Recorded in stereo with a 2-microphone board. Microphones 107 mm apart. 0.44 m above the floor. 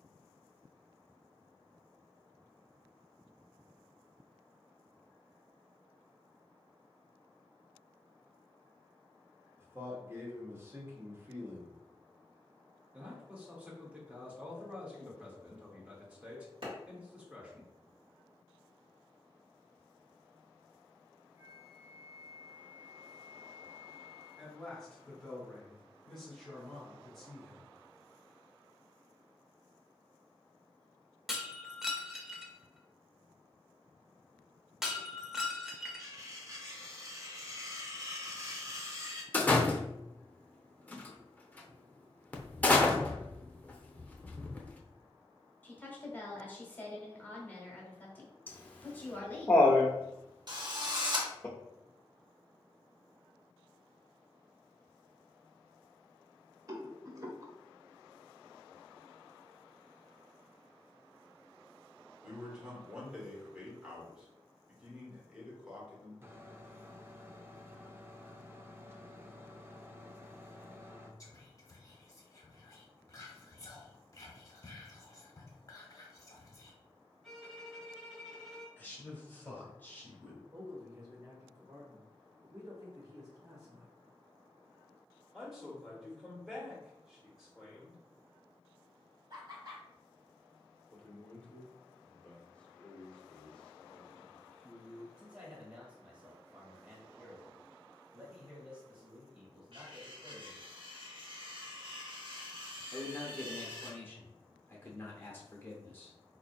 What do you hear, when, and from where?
9.6 s a man speaking: 25° right (ahead or behind), 1.1 m
12.9 s a man speaking: 15° right (ahead or behind), 0.9 m
16.6 s a clap: 55° right (ahead or behind), 1.3 m
21.4 s a flute: 55° right (ahead or behind), 1.8 m
24.4 s a man speaking: centre (ahead or behind), 1.6 m
31.3 s breaking glass: 5° right (ahead or behind), 0.6 m
36.0 s cutlery clinking: 35° right (ahead or behind), 0.7 m
39.3 s a door slam: 15° left (ahead or behind), 0.6 m
45.6 s a woman speaking: 15° left (ahead or behind), 1.2 m
48.5 s laughter: 15° left (ahead or behind), 0.7 m
50.5 s a drill: 45° right (ahead or behind), 0.7 m
56.7 s a rattle: 35° right (ahead or behind), 0.6 m
62.2 s a man speaking: 10° right (ahead or behind), 1.4 m
66.2 s a microwave: 25° right (ahead or behind), 0.5 m
71.2 s whispering: 35° left (ahead or behind), 0.9 m
77.2 s a violin: 5° left (ahead or behind), 1.7 m
78.8 s a man speaking: 20° left (ahead or behind), 1.2 m
80.5 s a man speaking: 35° right (ahead or behind), 1.0 m
85.3 s a man speaking: centre (ahead or behind), 1.1 m
89.3 s laughter: 45° right (ahead or behind), 1.7 m
90.9 s a man speaking: 10° left (ahead or behind), 0.8 m
95.2 s a man speaking: 20° right (ahead or behind), 1.3 m
99.7 s cutlery clinking: 65° right (ahead or behind), 1.8 m
102.9 s a man speaking: 20° left (ahead or behind), 0.8 m